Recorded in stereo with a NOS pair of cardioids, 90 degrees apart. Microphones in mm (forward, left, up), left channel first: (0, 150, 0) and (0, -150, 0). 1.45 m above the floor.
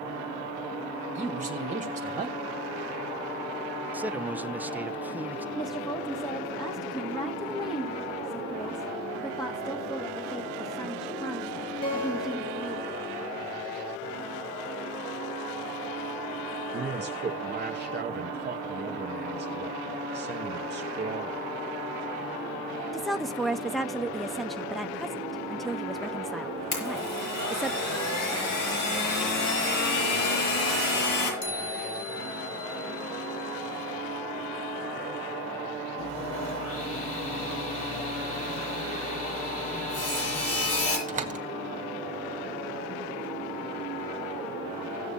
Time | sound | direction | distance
1.1 | a man speaking | 25° right | 1.9 m
3.9 | a man speaking | 5° right | 0.9 m
5.5 | a woman speaking | 15° left | 2.5 m
11.8 | a guitar | 55° left | 9 m
16.7 | a man speaking | 35° right | 2.5 m
22.9 | a woman speaking | straight ahead | 0.7 m
26.7 | a blender | 60° left | 6.5 m
31.4 | a chime | 50° left | 5.5 m
36.0 | sawing | 50° left | 7.5 m
41.1 | a door slam | 25° right | 2.5 m